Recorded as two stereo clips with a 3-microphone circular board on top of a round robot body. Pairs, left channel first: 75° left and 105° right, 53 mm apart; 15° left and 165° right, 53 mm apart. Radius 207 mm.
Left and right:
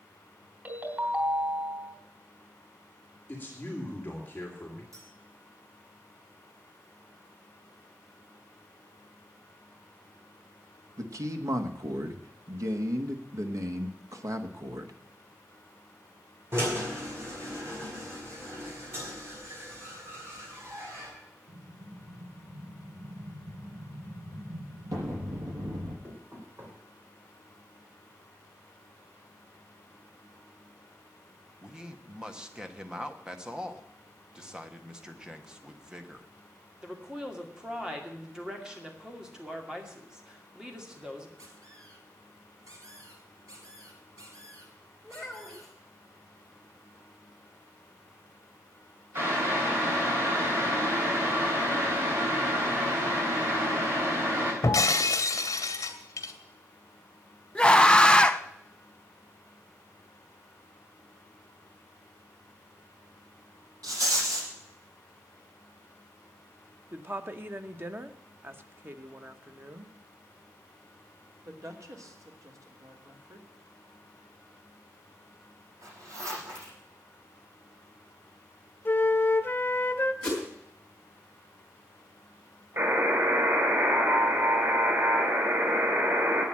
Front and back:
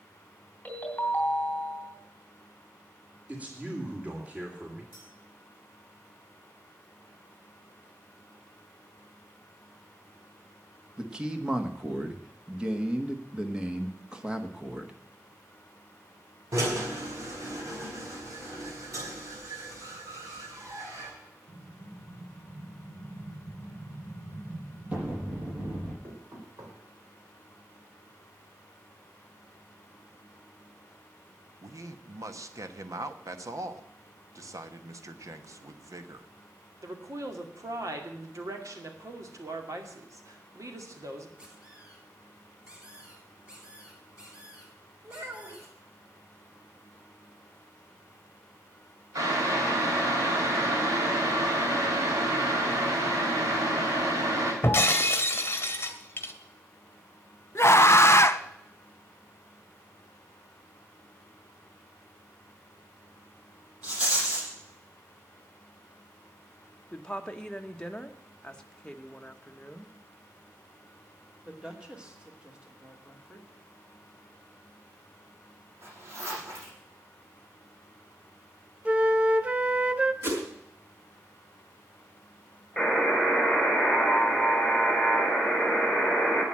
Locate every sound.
0.7 s a ringtone: 50° right, 2.5 m
3.3 s a man speaking: 130° left, 3.5 m
4.9 s a clink: 115° right, 6 m
11.0 s a man speaking: 90° right, 1.7 m
16.5 s a drill: 145° right, 6 m
21.5 s an explosion: 100° right, 6 m
26.0 s knocking: 150° right, 3.5 m
31.6 s a man speaking: 175° left, 1.4 m
36.8 s a woman speaking: 175° left, 2.5 m
41.4 s a squeak: 90° right, 1.5 m
45.0 s a child speaking: 160° left, 5 m
49.1 s boiling: 150° right, 4.5 m
54.6 s breaking glass: 65° left, 1.0 m
57.5 s a scream: 5° left, 1.2 m
63.8 s a rattle: 105° right, 8 m
66.9 s a woman speaking: 60° right, 1.3 m
71.5 s a woman speaking: 90° right, 2.5 m
75.8 s a zipper: 120° right, 8 m
78.8 s a flute: 130° left, 0.6 m
80.2 s a whoosh: 150° left, 4 m
82.8 s a buzzer: 70° right, 5 m